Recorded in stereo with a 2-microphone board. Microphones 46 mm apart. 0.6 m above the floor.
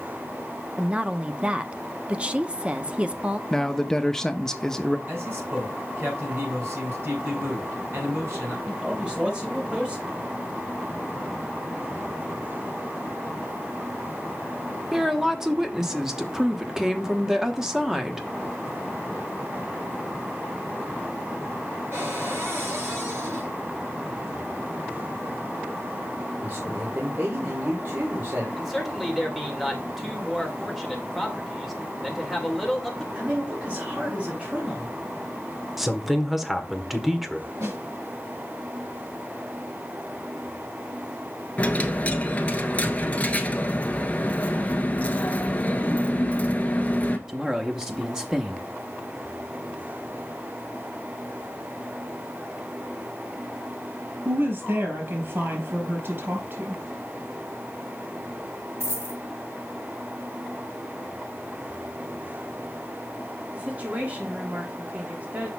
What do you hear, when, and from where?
0.8 s a woman speaking: 25° right (ahead or behind), 0.6 m
3.5 s a man speaking: 10° left (ahead or behind), 0.6 m
5.1 s a man speaking: 55° right (ahead or behind), 5.5 m
8.7 s a man speaking: 20° right (ahead or behind), 2.5 m
14.9 s a woman speaking: 10° right (ahead or behind), 1.2 m
21.9 s a cupboard door: 65° right (ahead or behind), 4.5 m
26.4 s a man speaking: 50° right (ahead or behind), 1.9 m
28.6 s a man speaking: 5° right (ahead or behind), 2.5 m
33.1 s a woman speaking: 30° right (ahead or behind), 4.5 m
35.8 s a woman speaking: 5° right (ahead or behind), 1.4 m
37.6 s a snare drum: 80° right, 3 m
41.6 s a dropped coin: 30° left (ahead or behind), 1.2 m
47.3 s a man speaking: 15° right (ahead or behind), 0.8 m
54.2 s a woman speaking: 55° right (ahead or behind), 4 m
58.8 s a dropped coin: 80° right, 4 m
63.5 s a woman speaking: 35° right (ahead or behind), 1.5 m